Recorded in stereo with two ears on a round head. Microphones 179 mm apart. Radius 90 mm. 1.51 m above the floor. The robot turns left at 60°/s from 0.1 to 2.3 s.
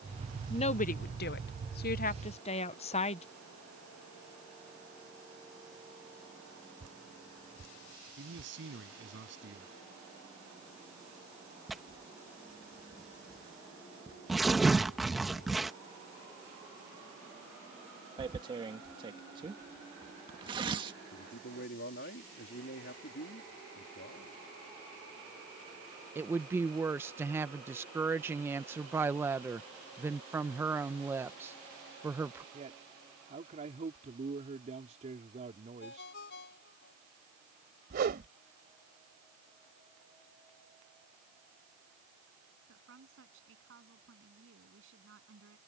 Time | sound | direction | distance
0.5 | a woman speaking | 150° left | ?
6.8 | dripping | 80° right | ?
8.2 | a man speaking | 60° right (ahead or behind) | ?
11.7 | tearing paper | centre (ahead or behind) | ?
18.2 | tearing paper | 25° right (ahead or behind) | ?
21.1 | a man speaking | 60° left (ahead or behind) | ?
26.1 | a woman speaking | 10° right (ahead or behind) | ?
32.5 | a man speaking | 35° right (ahead or behind) | ?
35.8 | a ringtone | 60° left (ahead or behind) | ?
37.9 | a whoosh | 45° right (ahead or behind) | ?
42.7 | a woman speaking | 65° right (ahead or behind) | ?